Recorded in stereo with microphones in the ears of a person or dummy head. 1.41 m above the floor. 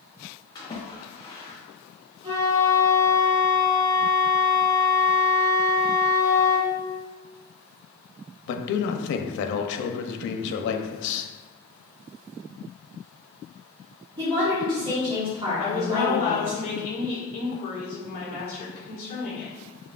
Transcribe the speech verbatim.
But do not think that all children's dreams are like this. They wandered into Saint James Park and his life was making inquiries of my master concerning it.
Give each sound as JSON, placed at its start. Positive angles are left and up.
{"t": 0.6, "sound": "a splash", "side_deg": 25, "distance_m": 1.0}
{"t": 2.2, "sound": "a flute", "side_deg": -20, "distance_m": 1.9}
{"t": 8.5, "sound": "a man speaking", "side_deg": 65, "distance_m": 0.6}
{"t": 14.2, "sound": "a woman speaking", "side_deg": -25, "distance_m": 1.1}
{"t": 15.6, "sound": "a woman speaking", "side_deg": 45, "distance_m": 1.9}